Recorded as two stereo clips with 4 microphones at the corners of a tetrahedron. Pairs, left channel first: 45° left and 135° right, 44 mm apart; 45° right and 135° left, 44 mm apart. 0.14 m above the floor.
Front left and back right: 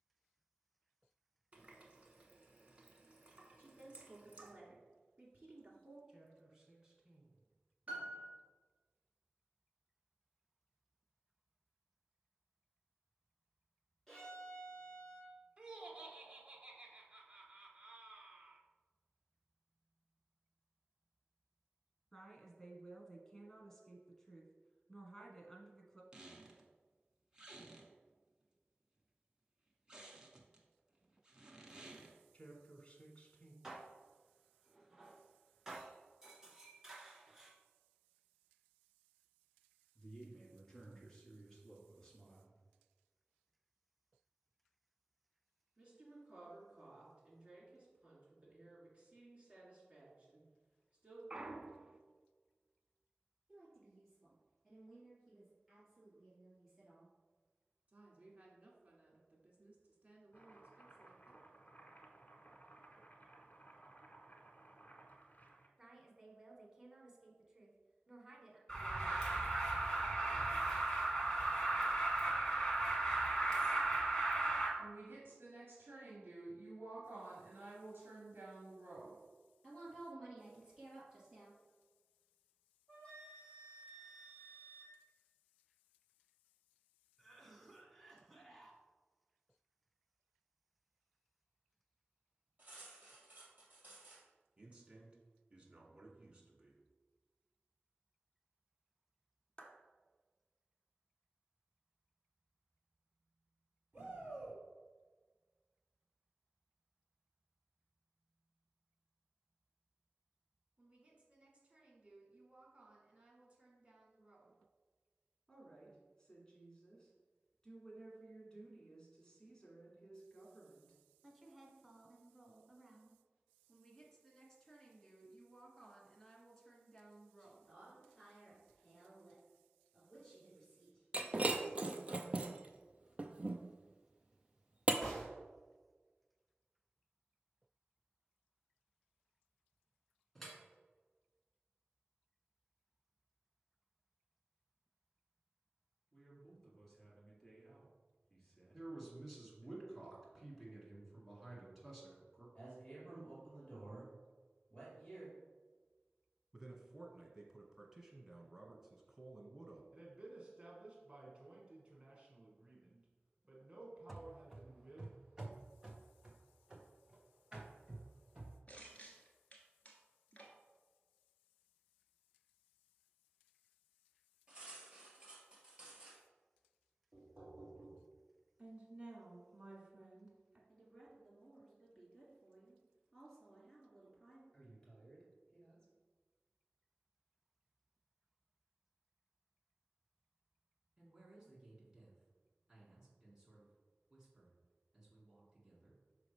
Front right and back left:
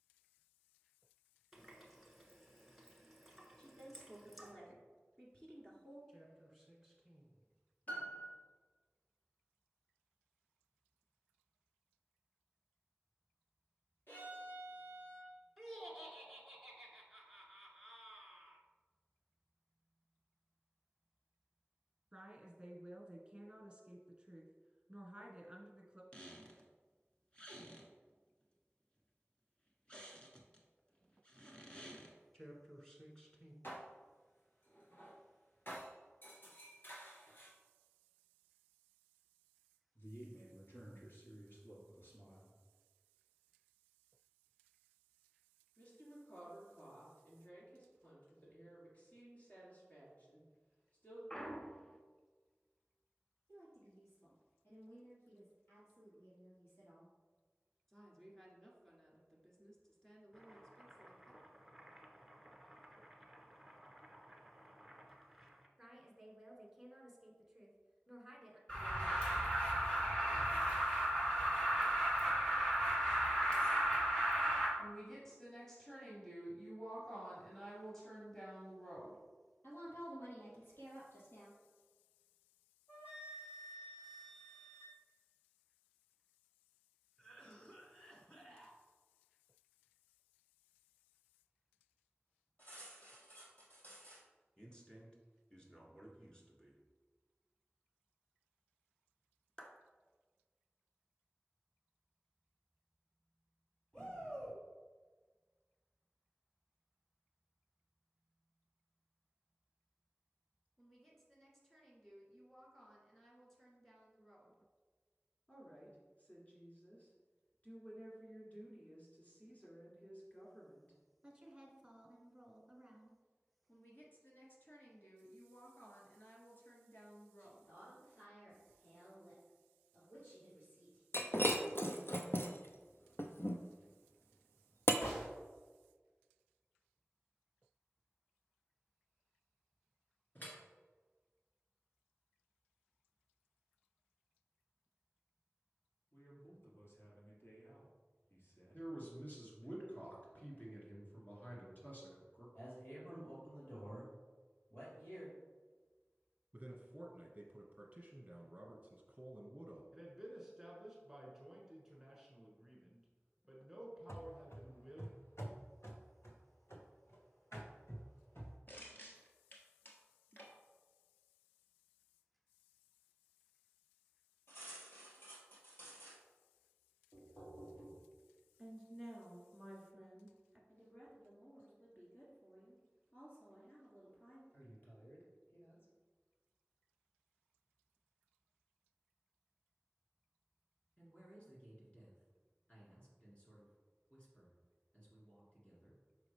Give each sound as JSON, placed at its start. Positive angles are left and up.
{"t": 1.5, "sound": "a running tap", "azimuth_deg": -140, "distance_m": 1.1}
{"t": 3.6, "sound": "a woman speaking", "azimuth_deg": -105, "distance_m": 2.0}
{"t": 6.1, "sound": "a man speaking", "azimuth_deg": -125, "distance_m": 1.7}
{"t": 7.9, "sound": "a piano", "azimuth_deg": -85, "distance_m": 2.0}
{"t": 14.1, "sound": "a violin", "azimuth_deg": -30, "distance_m": 2.0}
{"t": 15.6, "sound": "laughter", "azimuth_deg": -130, "distance_m": 1.2}
{"t": 22.1, "sound": "a woman speaking", "azimuth_deg": 110, "distance_m": 1.1}
{"t": 26.1, "sound": "a squeak", "azimuth_deg": -85, "distance_m": 1.0}
{"t": 32.3, "sound": "a man speaking", "azimuth_deg": 15, "distance_m": 1.1}
{"t": 33.6, "sound": "dishes clattering", "azimuth_deg": -60, "distance_m": 1.6}
{"t": 40.0, "sound": "a man speaking", "azimuth_deg": -35, "distance_m": 2.5}
{"t": 45.8, "sound": "a woman speaking", "azimuth_deg": -85, "distance_m": 2.5}
{"t": 51.3, "sound": "a clunk", "azimuth_deg": -95, "distance_m": 0.5}
{"t": 53.5, "sound": "a woman speaking", "azimuth_deg": -50, "distance_m": 2.5}
{"t": 57.9, "sound": "a woman speaking", "azimuth_deg": -120, "distance_m": 1.6}
{"t": 60.3, "sound": "chopping", "azimuth_deg": 45, "distance_m": 0.8}
{"t": 65.8, "sound": "a woman speaking", "azimuth_deg": -150, "distance_m": 1.1}
{"t": 68.7, "sound": "an alarm", "azimuth_deg": -15, "distance_m": 1.7}
{"t": 74.8, "sound": "a woman speaking", "azimuth_deg": -120, "distance_m": 2.0}
{"t": 79.6, "sound": "a woman speaking", "azimuth_deg": -65, "distance_m": 2.5}
{"t": 82.9, "sound": "a flute", "azimuth_deg": -20, "distance_m": 2.0}
{"t": 87.2, "sound": "a cough", "azimuth_deg": -50, "distance_m": 1.0}
{"t": 92.6, "sound": "cutlery clinking", "azimuth_deg": -90, "distance_m": 3.0}
{"t": 94.6, "sound": "a man speaking", "azimuth_deg": -100, "distance_m": 1.5}
{"t": 99.6, "sound": "a clap", "azimuth_deg": 5, "distance_m": 1.0}
{"t": 103.9, "sound": "a shout", "azimuth_deg": -100, "distance_m": 2.5}
{"t": 110.8, "sound": "a woman speaking", "azimuth_deg": -125, "distance_m": 1.7}
{"t": 115.5, "sound": "a woman speaking", "azimuth_deg": -15, "distance_m": 2.0}
{"t": 121.2, "sound": "a woman speaking", "azimuth_deg": 160, "distance_m": 1.0}
{"t": 123.7, "sound": "a woman speaking", "azimuth_deg": -30, "distance_m": 1.5}
{"t": 127.4, "sound": "a woman speaking", "azimuth_deg": -30, "distance_m": 2.5}
{"t": 131.1, "sound": "breaking glass", "azimuth_deg": -75, "distance_m": 0.6}
{"t": 135.0, "sound": "a gunshot", "azimuth_deg": -35, "distance_m": 2.0}
{"t": 140.3, "sound": "dripping", "azimuth_deg": -35, "distance_m": 1.5}
{"t": 146.1, "sound": "a man speaking", "azimuth_deg": -40, "distance_m": 2.5}
{"t": 148.7, "sound": "a man speaking", "azimuth_deg": -50, "distance_m": 2.0}
{"t": 152.6, "sound": "a man speaking", "azimuth_deg": -30, "distance_m": 2.5}
{"t": 156.5, "sound": "a man speaking", "azimuth_deg": 165, "distance_m": 1.2}
{"t": 159.9, "sound": "a man speaking", "azimuth_deg": -150, "distance_m": 1.2}
{"t": 164.1, "sound": "running footsteps", "azimuth_deg": -40, "distance_m": 0.5}
{"t": 168.7, "sound": "crushing", "azimuth_deg": -10, "distance_m": 1.3}
{"t": 174.5, "sound": "cutlery clinking", "azimuth_deg": -70, "distance_m": 2.0}
{"t": 177.1, "sound": "knocking", "azimuth_deg": -100, "distance_m": 2.5}
{"t": 178.6, "sound": "a woman speaking", "azimuth_deg": -135, "distance_m": 1.6}
{"t": 180.7, "sound": "a woman speaking", "azimuth_deg": -40, "distance_m": 2.5}
{"t": 184.5, "sound": "a man speaking", "azimuth_deg": -25, "distance_m": 2.5}
{"t": 191.0, "sound": "a man speaking", "azimuth_deg": -75, "distance_m": 2.0}